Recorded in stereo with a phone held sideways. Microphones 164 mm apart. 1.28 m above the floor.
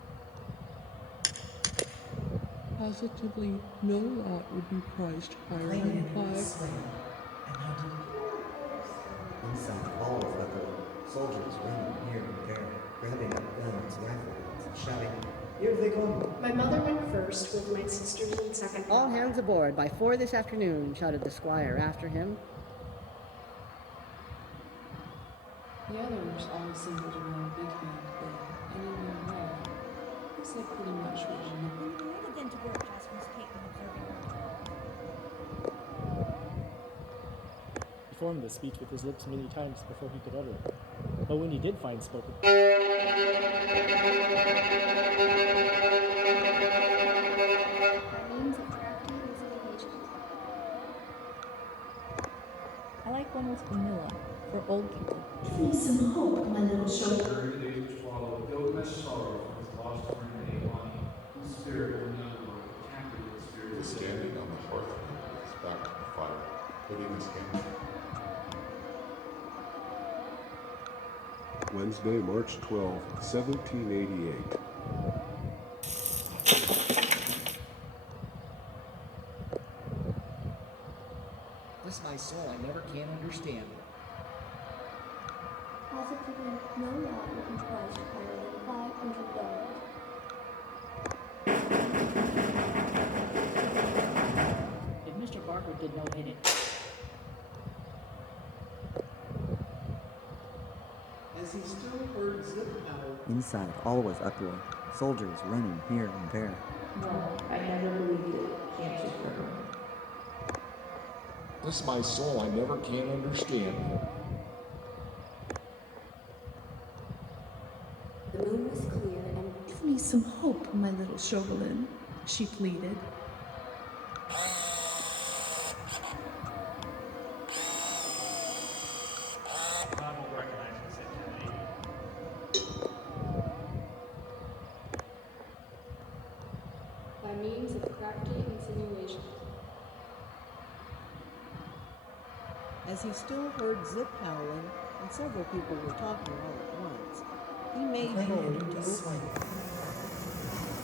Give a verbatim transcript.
Positively, no lot would be priced higher than five. Inside all of the soldiers running here and there, grabbing up guns, rifles, shouting, "Here they come!" My mother went first with my sisters in second. "All hands aboard by four this afternoon," shouted the squire after him. The others all assembled around Big Man Bed, and in their way, they said pretty much what you knew. Delighted then to work, asked Miss Caitlin, observing her. He formed the speech with his lips many times before he could utter it, but when he did find spoken, I like one with vanilla for old people. Give me some hope, my little shoulder. During the days which followed, Gil had sorrow for his lost friend Eilani, whose spirit will never work, captive with the spirit. He was standing on the hearth with his back to the fire, putting his hands up. Wednesday, March twelfth, seventeen eighty-eight. Bless my soul, I never can understand. Positively, no lot would be priced higher than five hundred dollars. If Mister Barker did no hit it. As he still heard Zip howl. Inside, all was uproar. Soldiers running here and there. No, I never believed it. Can't you hear? Bless my soul, I never can understand. The moon was clear and... Give me some hope, my little Chauvelin, she pleaded. I won't recognize this activity. By means of crafty insinuations. As he still heard Zip howling, and several people were talking all at once, he made bold to open.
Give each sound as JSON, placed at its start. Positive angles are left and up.
{"t": 1.2, "sound": "crushing", "side_deg": -25, "distance_m": 1.0}
{"t": 2.8, "sound": "a woman speaking", "side_deg": 75, "distance_m": 1.0}
{"t": 5.5, "sound": "a woman speaking", "side_deg": -70, "distance_m": 7.5}
{"t": 8.0, "sound": "a woman speaking", "side_deg": -35, "distance_m": 8.0}
{"t": 9.4, "sound": "a man speaking", "side_deg": -65, "distance_m": 6.5}
{"t": 16.4, "sound": "a woman speaking", "side_deg": -80, "distance_m": 4.0}
{"t": 18.9, "sound": "a man speaking", "side_deg": -80, "distance_m": 0.5}
{"t": 25.9, "sound": "a woman speaking", "side_deg": -30, "distance_m": 3.0}
{"t": 31.8, "sound": "a woman speaking", "side_deg": -35, "distance_m": 2.5}
{"t": 38.1, "sound": "a man speaking", "side_deg": -35, "distance_m": 0.6}
{"t": 42.4, "sound": "a violin", "side_deg": -60, "distance_m": 1.2}
{"t": 48.1, "sound": "a woman speaking", "side_deg": 85, "distance_m": 2.5}
{"t": 53.0, "sound": "a woman speaking", "side_deg": -45, "distance_m": 0.8}
{"t": 55.4, "sound": "a woman speaking", "side_deg": 20, "distance_m": 9.0}
{"t": 57.2, "sound": "a man speaking", "side_deg": 20, "distance_m": 10.0}
{"t": 63.7, "sound": "a man speaking", "side_deg": -50, "distance_m": 4.0}
{"t": 67.5, "sound": "a snare drum", "side_deg": 45, "distance_m": 3.0}
{"t": 71.7, "sound": "a man speaking", "side_deg": -15, "distance_m": 0.8}
{"t": 75.8, "sound": "an explosion", "side_deg": -45, "distance_m": 0.8}
{"t": 81.8, "sound": "a man speaking", "side_deg": -80, "distance_m": 1.6}
{"t": 85.9, "sound": "a woman speaking", "side_deg": -10, "distance_m": 3.5}
{"t": 91.5, "sound": "knocking", "side_deg": -50, "distance_m": 0.8}
{"t": 95.0, "sound": "a man speaking", "side_deg": -35, "distance_m": 2.5}
{"t": 96.4, "sound": "a clap", "side_deg": 35, "distance_m": 4.5}
{"t": 101.3, "sound": "a woman speaking", "side_deg": -45, "distance_m": 4.0}
{"t": 103.3, "sound": "a man speaking", "side_deg": 15, "distance_m": 0.6}
{"t": 107.0, "sound": "a woman speaking", "side_deg": -50, "distance_m": 4.0}
{"t": 111.6, "sound": "a man speaking", "side_deg": -30, "distance_m": 1.9}
{"t": 118.3, "sound": "a woman speaking", "side_deg": 25, "distance_m": 4.0}
{"t": 119.7, "sound": "a woman speaking", "side_deg": -75, "distance_m": 1.6}
{"t": 124.3, "sound": "a camera shutter", "side_deg": -30, "distance_m": 0.7}
{"t": 130.0, "sound": "a man speaking", "side_deg": 25, "distance_m": 8.5}
{"t": 132.5, "sound": "a cowbell", "side_deg": -70, "distance_m": 0.9}
{"t": 137.2, "sound": "a woman speaking", "side_deg": -35, "distance_m": 4.0}
{"t": 142.8, "sound": "a woman speaking", "side_deg": 40, "distance_m": 1.0}
{"t": 148.0, "sound": "a woman speaking", "side_deg": 35, "distance_m": 5.5}
{"t": 149.3, "sound": "a sliding door", "side_deg": 20, "distance_m": 1.6}